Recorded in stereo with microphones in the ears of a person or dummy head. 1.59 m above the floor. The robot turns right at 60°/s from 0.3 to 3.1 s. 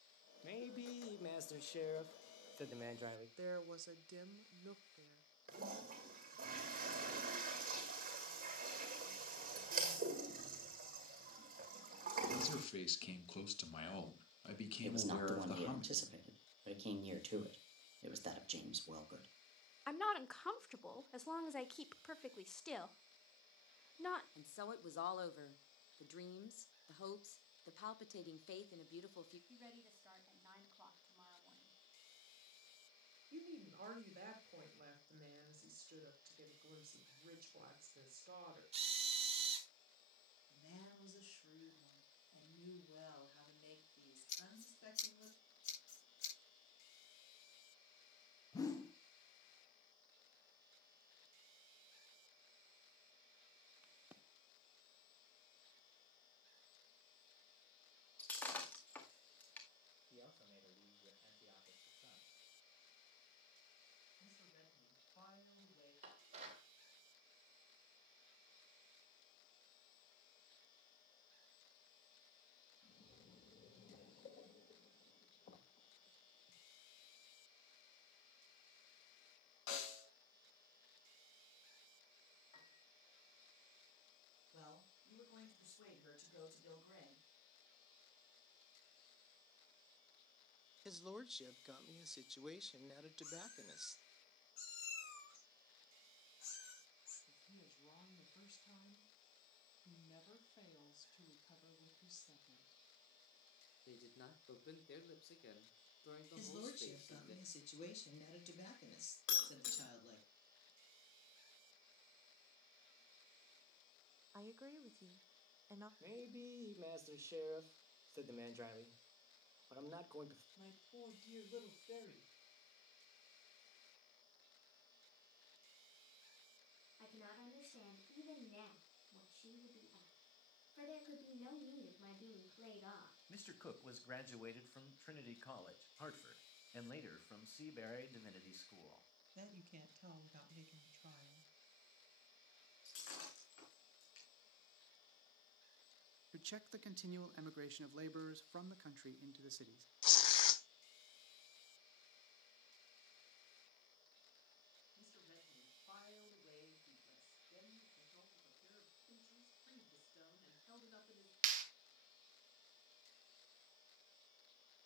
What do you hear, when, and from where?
0.4 s a man speaking: 50° left, 0.9 m; by 3.3 s 150° right, 0.9 m
3.4 s a woman speaking: 75° right (ahead or behind), 0.7 m
5.5 s a toilet flushing: 50° right (ahead or behind), 1.9 m
12.3 s a man speaking: 30° left (ahead or behind), 2 m
14.8 s a man speaking: 35° right (ahead or behind), 2 m
19.9 s a woman speaking: 5° left (ahead or behind), 0.7 m
24.4 s a woman speaking: 70° left (ahead or behind), 1.1 m
29.5 s a woman speaking: 10° right (ahead or behind), 2.5 m
33.3 s a woman speaking: 50° right (ahead or behind), 1.8 m
38.7 s a drill: 35° right (ahead or behind), 1.7 m
40.5 s a woman speaking: 85° left, 5 m
44.3 s scissors: 45° left (ahead or behind), 6 m
48.5 s a whoosh: 20° left (ahead or behind), 0.8 m
53.8 s a crack: 10° right (ahead or behind), 0.8 m
58.2 s breaking glass: 10° left (ahead or behind), 1.9 m
60.1 s a man speaking: 15° right (ahead or behind), 4.5 m
64.2 s a woman speaking: 35° left (ahead or behind), 6.5 m
66.0 s dishes clattering: 40° right (ahead or behind), 3.5 m
72.8 s a splash: 35° left (ahead or behind), 1.9 m
79.7 s a snare drum: 75° left (ahead or behind), 5 m
82.5 s a piano: 30° left (ahead or behind), 3.5 m
84.5 s a man speaking: 85° left, 5.5 m
90.8 s a man speaking: 5° right (ahead or behind), 0.6 m
93.2 s a cat meowing: 55° left (ahead or behind), 6 m
97.3 s a woman speaking: 25° left (ahead or behind), 3 m
103.9 s a man speaking: 60° left (ahead or behind), 1.3 m
106.4 s a man speaking: 40° left (ahead or behind), 3.5 m
109.3 s breaking glass: 70° left (ahead or behind), 3.5 m
114.3 s a woman speaking: 15° right (ahead or behind), 0.7 m
116.0 s a man speaking: 20° right (ahead or behind), 1.7 m
120.6 s a man speaking: 35° left (ahead or behind), 6 m
127.0 s a woman speaking: 55° left (ahead or behind), 4 m
133.3 s a man speaking: 10° left (ahead or behind), 1.3 m
139.3 s a woman speaking: 50° right (ahead or behind), 1.9 m
142.8 s breaking glass: 45° left (ahead or behind), 5 m
146.3 s a man speaking: 70° right (ahead or behind), 0.7 m
150.0 s tearing paper: 30° left (ahead or behind), 0.6 m
155.0 s a woman speaking: 45° left (ahead or behind), 3.5 m
161.4 s a clap: 50° right (ahead or behind), 1.5 m